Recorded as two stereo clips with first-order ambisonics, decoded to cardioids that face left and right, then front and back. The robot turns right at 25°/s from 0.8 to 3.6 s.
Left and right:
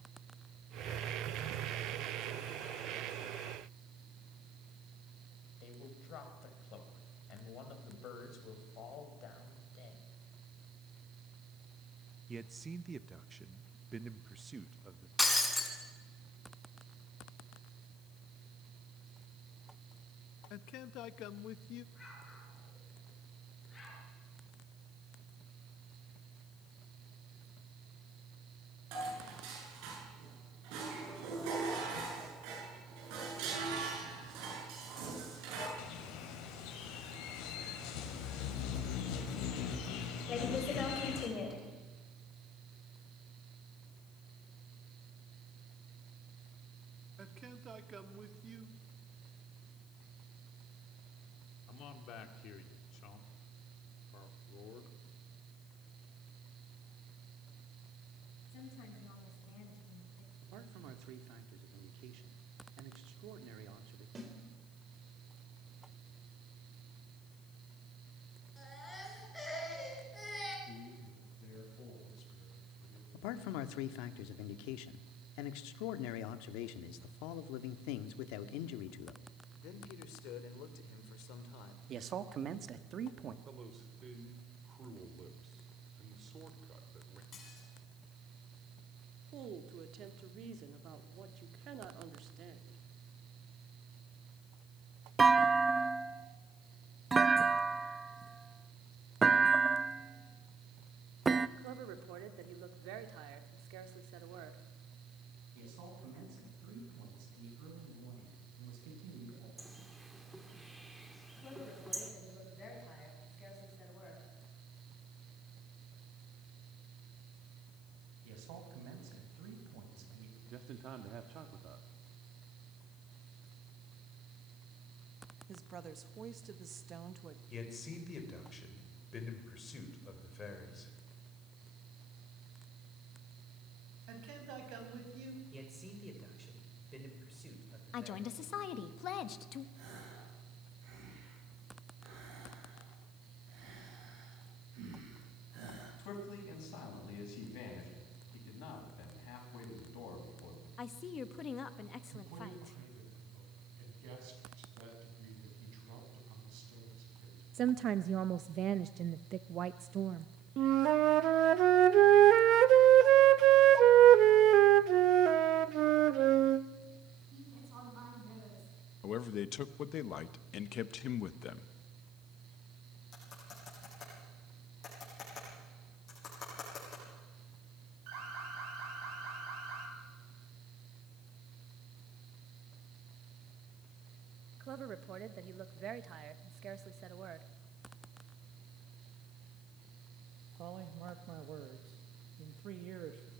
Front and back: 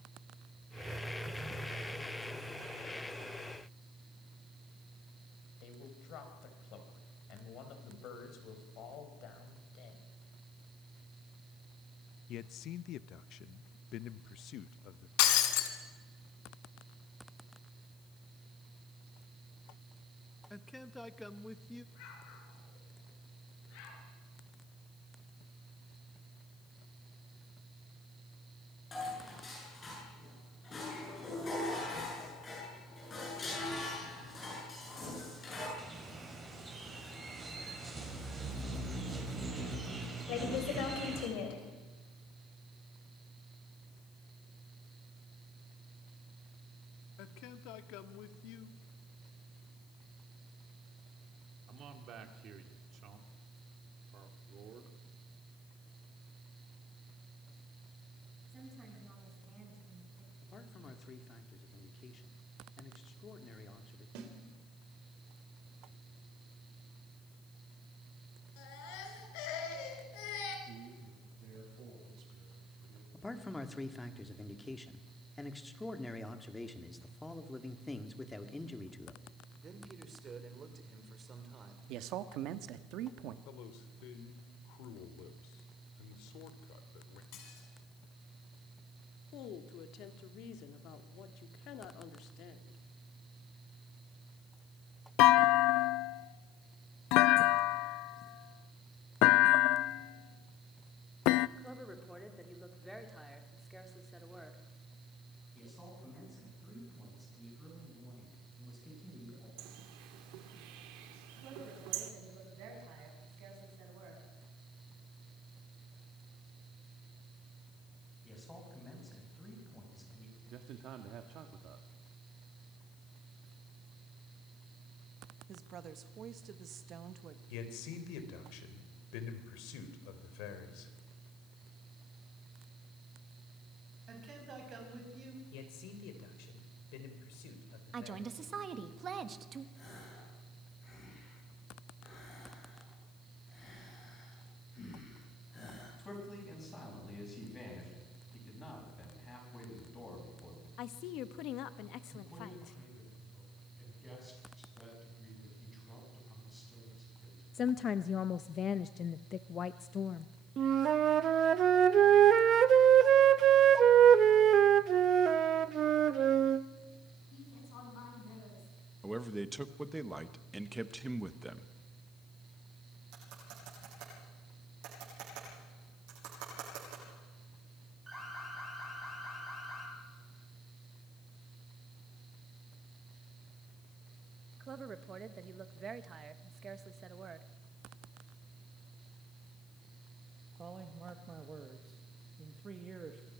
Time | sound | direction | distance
5.6 | a man speaking | 45° left | 4 m
12.3 | a man speaking | 20° right | 0.6 m
15.2 | breaking glass | 5° left | 3 m
20.5 | a man speaking | 90° left | 0.8 m
21.9 | an explosion | 10° left | 7.5 m
28.9 | dishes clattering | 75° right | 8.5 m
35.8 | a bird | 105° left | 5 m
40.3 | a woman speaking | 25° left | 4 m
47.2 | a man speaking | 20° right | 1.7 m
51.7 | a man speaking | 130° left | 2.5 m
58.5 | a woman speaking | 110° left | 6.5 m
60.4 | a man speaking | 65° right | 2 m
64.2 | a snare drum | 160° right | 3.5 m
68.6 | a baby crying | 5° left | 4 m
70.7 | a man speaking | 140° left | 8 m
73.1 | a man speaking | 85° left | 1.5 m
79.6 | a man speaking | 115° left | 2.5 m
81.9 | a man speaking | 145° right | 1.2 m
83.5 | a man speaking | 25° right | 3 m
87.3 | dishes clattering | 30° left | 5.5 m
89.3 | a woman speaking | 40° right | 1.9 m
95.2 | a clunk | 15° right | 0.5 m
101.6 | a woman speaking | 90° right | 2 m
105.5 | a man speaking | 85° right | 9 m
109.6 | a bird | 175° right | 1.9 m
111.4 | a woman speaking | 165° left | 7 m
118.2 | a man speaking | 85° right | 4.5 m
120.5 | a man speaking | 140° right | 1.3 m
125.5 | a woman speaking | 140° right | 1.3 m
127.5 | a man speaking | 20° left | 3.5 m
134.1 | a man speaking | 120° right | 5.5 m
135.5 | a man speaking | 5° right | 4.5 m
137.9 | a woman speaking | 125° left | 1.4 m
139.8 | a gasp | 70° right | 10 m
146.0 | a man speaking | 75° left | 6 m
150.8 | a woman speaking | 30° left | 1.0 m
152.1 | a man speaking | 90° right | 6 m
157.5 | a woman speaking | 55° right | 0.5 m
160.6 | a flute | 130° right | 0.6 m
167.3 | a woman speaking | 35° right | 7.5 m
169.0 | a man speaking | 105° left | 0.9 m
173.1 | typing on a keyboard | 155° left | 10 m
178.1 | an alarm | 100° right | 5 m
184.6 | a woman speaking | 130° right | 1.0 m
190.6 | a man speaking | 120° right | 1.2 m